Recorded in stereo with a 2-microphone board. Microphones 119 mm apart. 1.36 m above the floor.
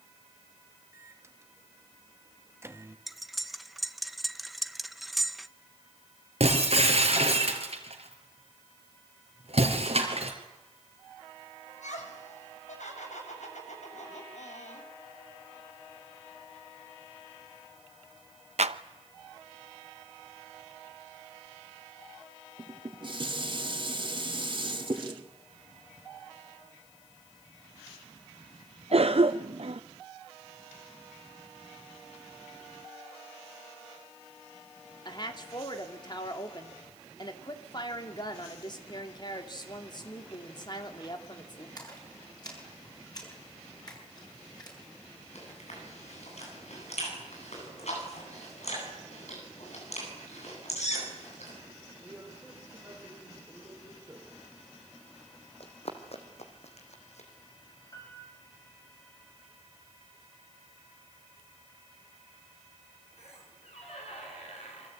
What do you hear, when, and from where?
0.9 s a microwave: 25° right (ahead or behind), 1.3 m
3.1 s cutlery clinking: centre (ahead or behind), 0.5 m
6.4 s breaking glass: 60° right (ahead or behind), 3.5 m
11.7 s laughter: 80° left, 6.5 m
18.6 s a clap: 65° right (ahead or behind), 0.9 m
22.6 s dishes clattering: 45° right (ahead or behind), 2 m
28.9 s a cough: 60° right (ahead or behind), 0.8 m
35.0 s a woman speaking: 35° left (ahead or behind), 2.5 m
41.8 s a splash: 35° left (ahead or behind), 7.5 m
45.4 s chewing: 65° left (ahead or behind), 9.5 m
52.0 s a man speaking: 20° right (ahead or behind), 6.5 m
55.6 s running footsteps: 55° left (ahead or behind), 3 m; by 57.3 s 70° left (ahead or behind), 3.5 m
57.9 s a piano: 20° left (ahead or behind), 9 m
63.2 s a squeak: 65° left (ahead or behind), 8 m